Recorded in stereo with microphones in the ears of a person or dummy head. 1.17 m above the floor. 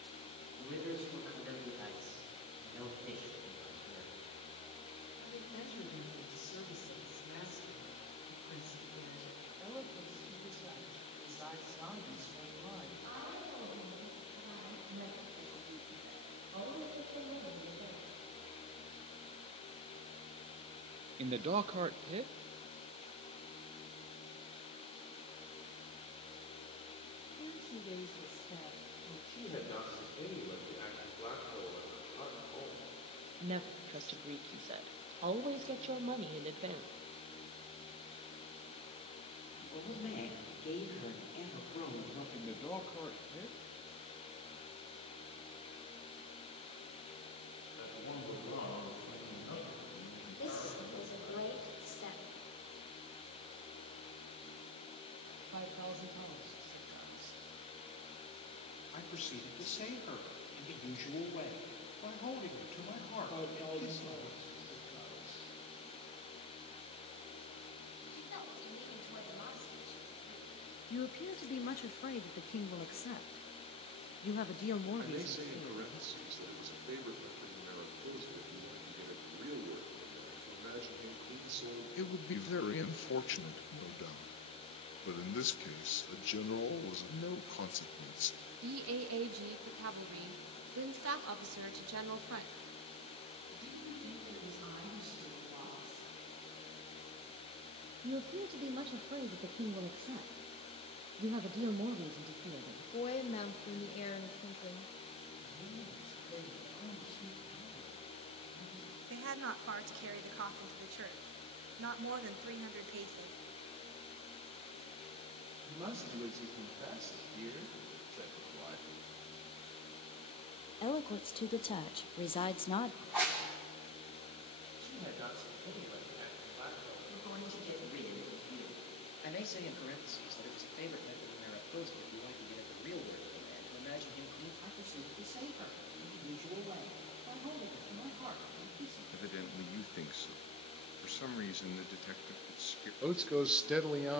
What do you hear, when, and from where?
0.6 s a man speaking: 5° right (ahead or behind), 9 m; by 4.2 s 10° right (ahead or behind), 6.5 m
5.2 s a woman speaking: 70° left (ahead or behind), 4.5 m
9.6 s a woman speaking: 5° right (ahead or behind), 4.5 m
13.0 s a woman speaking: 55° right (ahead or behind), 8 m
14.9 s a woman speaking: 65° right (ahead or behind), 4.5 m
21.2 s a man speaking: 35° right (ahead or behind), 0.5 m
27.4 s a woman speaking: 25° left (ahead or behind), 1.1 m
29.3 s a man speaking: 20° left (ahead or behind), 4.5 m
33.4 s a woman speaking: 35° right (ahead or behind), 1.0 m
39.6 s a woman speaking: 40° left (ahead or behind), 3.5 m
42.3 s a man speaking: 15° left (ahead or behind), 1.4 m
47.8 s a man speaking: 70° left (ahead or behind), 6.5 m
50.4 s a woman speaking: 70° left (ahead or behind), 3.5 m
55.5 s a man speaking: 80° right, 1.5 m
58.9 s a man speaking: 40° left (ahead or behind), 2.5 m
63.3 s a man speaking: 15° left (ahead or behind), 2.5 m
68.1 s a woman speaking: 55° left (ahead or behind), 8 m
70.9 s a woman speaking: 50° left (ahead or behind), 0.9 m
75.0 s a man speaking: 65° right (ahead or behind), 2.5 m
82.0 s a man speaking: 65° left (ahead or behind), 0.8 m
88.6 s a woman speaking: 75° right (ahead or behind), 1.5 m
93.5 s a woman speaking: 30° right (ahead or behind), 8 m
98.0 s a woman speaking: 30° right (ahead or behind), 1.1 m
102.9 s a woman speaking: 35° left (ahead or behind), 0.8 m
105.4 s a man speaking: 25° left (ahead or behind), 4 m
109.1 s a woman speaking: 65° right (ahead or behind), 1.0 m
115.6 s a man speaking: 20° right (ahead or behind), 4 m
120.8 s a woman speaking: 30° left (ahead or behind), 0.6 m
123.0 s a crack: 10° right (ahead or behind), 4 m
124.8 s a man speaking: 25° right (ahead or behind), 6.5 m
127.1 s a man speaking: 40° left (ahead or behind), 9.5 m
129.2 s a man speaking: 50° left (ahead or behind), 2 m
134.6 s a man speaking: 30° right (ahead or behind), 2.5 m
139.1 s a man speaking: 65° left (ahead or behind), 0.9 m
143.0 s a man speaking: 5° right (ahead or behind), 0.8 m